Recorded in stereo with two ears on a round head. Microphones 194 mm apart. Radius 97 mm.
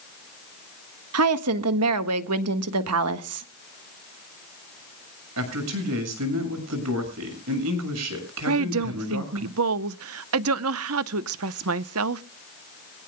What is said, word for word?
Hyacinth and Merriwig went into the palace. After two days, they met with the Dorothy, an English ship. Pray don't think me bold. I don't know how to express myself.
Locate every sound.
1.1 s a woman speaking: 80° right, 1.6 m
5.4 s a man speaking: 85° right, 7 m
8.5 s a woman speaking: 75° right (ahead or behind), 0.8 m